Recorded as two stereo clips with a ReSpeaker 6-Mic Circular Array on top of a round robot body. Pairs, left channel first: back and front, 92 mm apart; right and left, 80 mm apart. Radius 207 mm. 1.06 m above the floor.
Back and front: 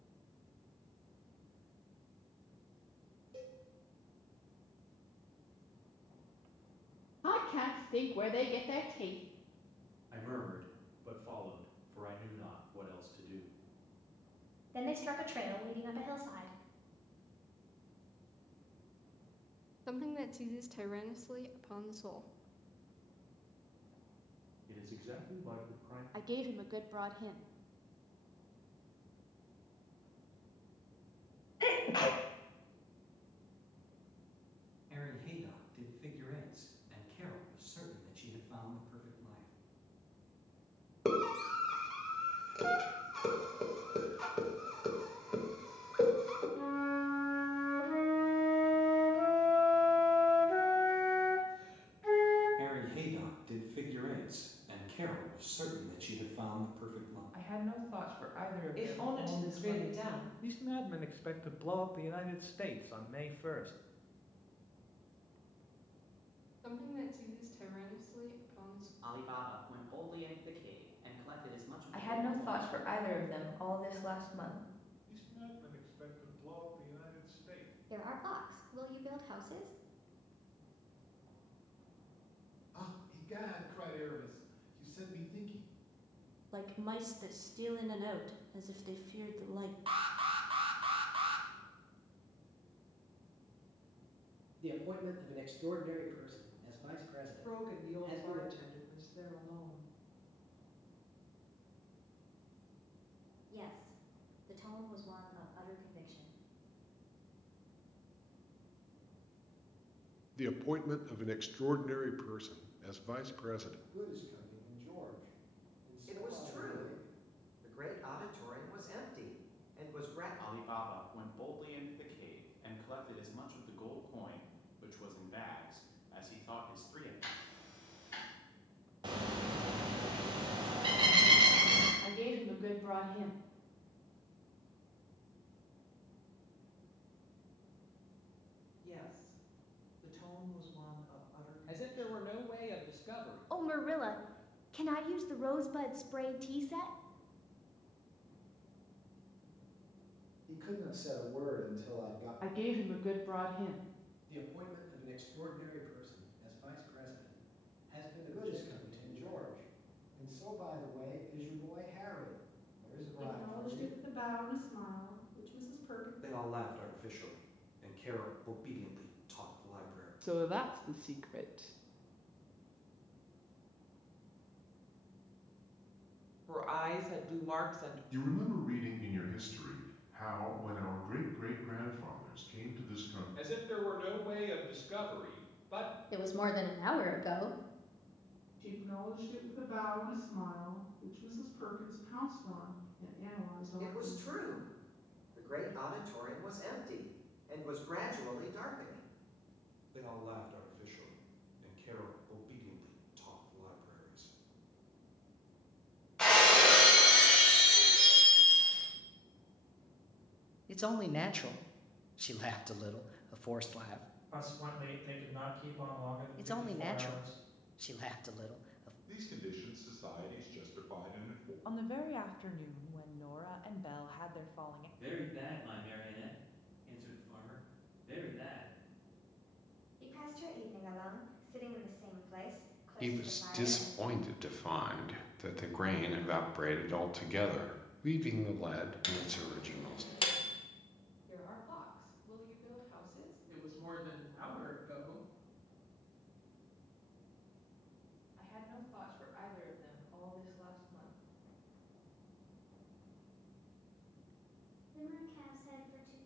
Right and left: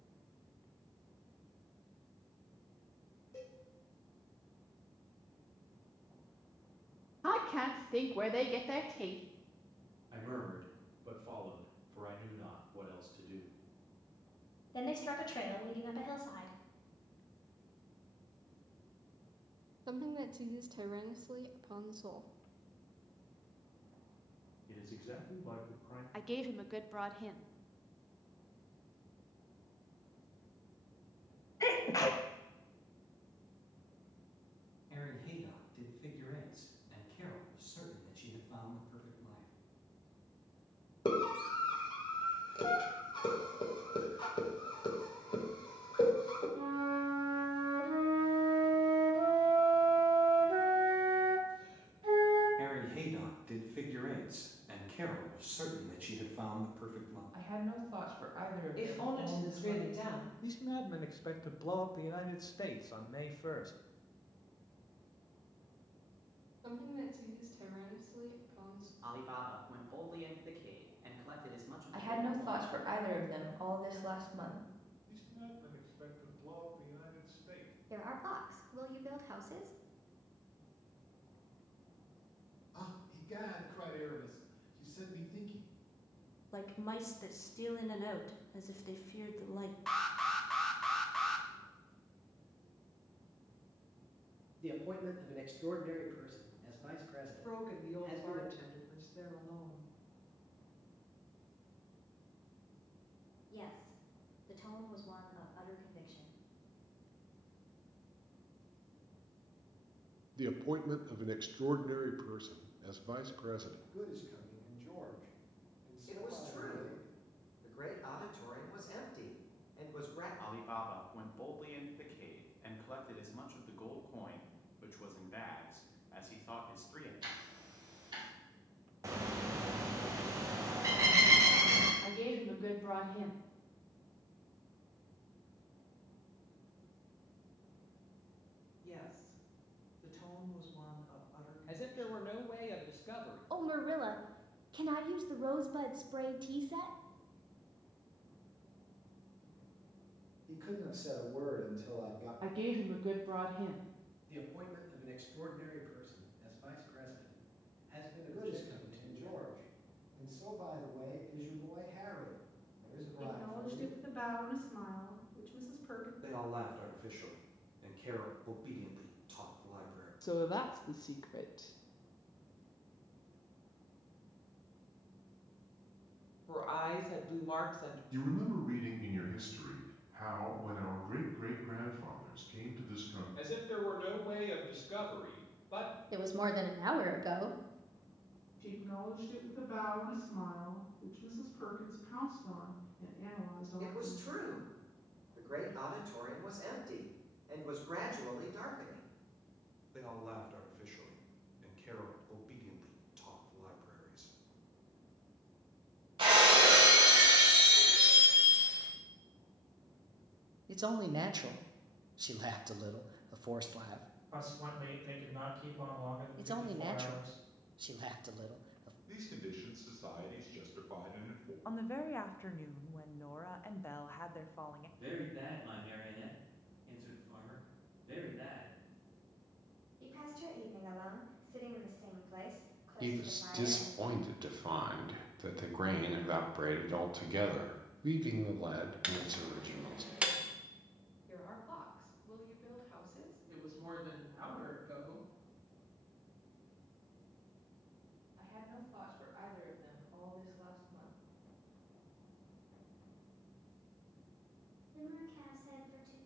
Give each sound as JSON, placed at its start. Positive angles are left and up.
{"t": 3.3, "sound": "a cowbell", "azimuth_deg": -35, "distance_m": 0.6}
{"t": 7.2, "sound": "a woman speaking", "azimuth_deg": -175, "distance_m": 0.5}
{"t": 10.1, "sound": "a man speaking", "azimuth_deg": 60, "distance_m": 2.0}
{"t": 14.7, "sound": "a woman speaking", "azimuth_deg": -65, "distance_m": 1.6}
{"t": 19.9, "sound": "a woman speaking", "azimuth_deg": 85, "distance_m": 0.6}
{"t": 24.7, "sound": "a man speaking", "azimuth_deg": -55, "distance_m": 1.0}
{"t": 26.1, "sound": "a woman speaking", "azimuth_deg": 0, "distance_m": 0.7}
{"t": 31.6, "sound": "a sneeze", "azimuth_deg": -135, "distance_m": 0.8}
{"t": 34.9, "sound": "a man speaking", "azimuth_deg": -80, "distance_m": 3.0}
{"t": 41.0, "sound": "a scream", "azimuth_deg": -90, "distance_m": 1.7}
{"t": 46.6, "sound": "a flute", "azimuth_deg": 95, "distance_m": 0.6}
{"t": 52.6, "sound": "a man speaking", "azimuth_deg": 20, "distance_m": 1.3}
{"t": 57.3, "sound": "a woman speaking", "azimuth_deg": 70, "distance_m": 1.6}
{"t": 58.8, "sound": "a woman speaking", "azimuth_deg": -95, "distance_m": 1.3}
{"t": 60.4, "sound": "a man speaking", "azimuth_deg": -110, "distance_m": 0.9}
{"t": 66.6, "sound": "a woman speaking", "azimuth_deg": 90, "distance_m": 3.0}
{"t": 69.0, "sound": "a man speaking", "azimuth_deg": 45, "distance_m": 1.7}
{"t": 71.9, "sound": "a woman speaking", "azimuth_deg": 110, "distance_m": 1.6}
{"t": 75.1, "sound": "a man speaking", "azimuth_deg": 85, "distance_m": 3.0}
{"t": 77.9, "sound": "a woman speaking", "azimuth_deg": 40, "distance_m": 0.9}
{"t": 82.7, "sound": "a man speaking", "azimuth_deg": -110, "distance_m": 3.0}
{"t": 86.5, "sound": "a woman speaking", "azimuth_deg": -45, "distance_m": 1.0}
{"t": 89.9, "sound": "an alarm", "azimuth_deg": -5, "distance_m": 0.9}
{"t": 94.6, "sound": "a man speaking", "azimuth_deg": 15, "distance_m": 1.0}
{"t": 97.4, "sound": "a woman speaking", "azimuth_deg": -145, "distance_m": 2.5}
{"t": 103.5, "sound": "a woman speaking", "azimuth_deg": -55, "distance_m": 1.7}
{"t": 110.4, "sound": "a man speaking", "azimuth_deg": 85, "distance_m": 0.7}
{"t": 113.9, "sound": "a man speaking", "azimuth_deg": 5, "distance_m": 1.5}
{"t": 116.1, "sound": "a man speaking", "azimuth_deg": -75, "distance_m": 2.0}
{"t": 120.4, "sound": "a man speaking", "azimuth_deg": -145, "distance_m": 1.7}
{"t": 127.2, "sound": "ticking", "azimuth_deg": 115, "distance_m": 1.7}
{"t": 129.0, "sound": "a bird", "azimuth_deg": 40, "distance_m": 0.6}
{"t": 132.0, "sound": "a woman speaking", "azimuth_deg": -125, "distance_m": 4.0}
{"t": 138.8, "sound": "a woman speaking", "azimuth_deg": -140, "distance_m": 2.5}
{"t": 141.7, "sound": "a man speaking", "azimuth_deg": -135, "distance_m": 0.8}
{"t": 143.5, "sound": "a woman speaking", "azimuth_deg": 100, "distance_m": 0.7}
{"t": 150.5, "sound": "a man speaking", "azimuth_deg": 50, "distance_m": 2.5}
{"t": 152.4, "sound": "a woman speaking", "azimuth_deg": 100, "distance_m": 0.7}
{"t": 154.3, "sound": "a man speaking", "azimuth_deg": 35, "distance_m": 3.0}
{"t": 158.3, "sound": "a man speaking", "azimuth_deg": 75, "distance_m": 3.0}
{"t": 163.2, "sound": "a woman speaking", "azimuth_deg": -160, "distance_m": 1.8}
{"t": 166.2, "sound": "a man speaking", "azimuth_deg": 95, "distance_m": 1.2}
{"t": 170.2, "sound": "a woman speaking", "azimuth_deg": -75, "distance_m": 0.6}
{"t": 176.5, "sound": "a woman speaking", "azimuth_deg": -85, "distance_m": 1.2}
{"t": 178.1, "sound": "a man speaking", "azimuth_deg": 85, "distance_m": 4.0}
{"t": 183.3, "sound": "a man speaking", "azimuth_deg": -100, "distance_m": 3.5}
{"t": 186.1, "sound": "a woman speaking", "azimuth_deg": 130, "distance_m": 0.8}
{"t": 188.6, "sound": "a woman speaking", "azimuth_deg": -145, "distance_m": 3.0}
{"t": 193.8, "sound": "a man speaking", "azimuth_deg": 55, "distance_m": 4.0}
{"t": 199.9, "sound": "a man speaking", "azimuth_deg": 10, "distance_m": 1.7}
{"t": 206.2, "sound": "breaking glass", "azimuth_deg": 100, "distance_m": 0.6}
{"t": 210.7, "sound": "a man speaking", "azimuth_deg": 100, "distance_m": 0.7}
{"t": 214.3, "sound": "a man speaking", "azimuth_deg": 55, "distance_m": 3.0}
{"t": 216.4, "sound": "a man speaking", "azimuth_deg": 100, "distance_m": 0.6}
{"t": 219.1, "sound": "a man speaking", "azimuth_deg": 50, "distance_m": 1.7}
{"t": 221.7, "sound": "a woman speaking", "azimuth_deg": -150, "distance_m": 0.6}
{"t": 225.0, "sound": "a man speaking", "azimuth_deg": 85, "distance_m": 2.5}
{"t": 230.0, "sound": "a woman speaking", "azimuth_deg": 85, "distance_m": 3.5}
{"t": 233.0, "sound": "a man speaking", "azimuth_deg": 95, "distance_m": 1.1}
{"t": 239.0, "sound": "a microwave", "azimuth_deg": 165, "distance_m": 1.0}
{"t": 241.3, "sound": "a woman speaking", "azimuth_deg": -155, "distance_m": 2.5}
{"t": 243.5, "sound": "a woman speaking", "azimuth_deg": 50, "distance_m": 3.0}
{"t": 248.4, "sound": "a woman speaking", "azimuth_deg": 85, "distance_m": 2.5}
{"t": 254.9, "sound": "a woman speaking", "azimuth_deg": 70, "distance_m": 3.0}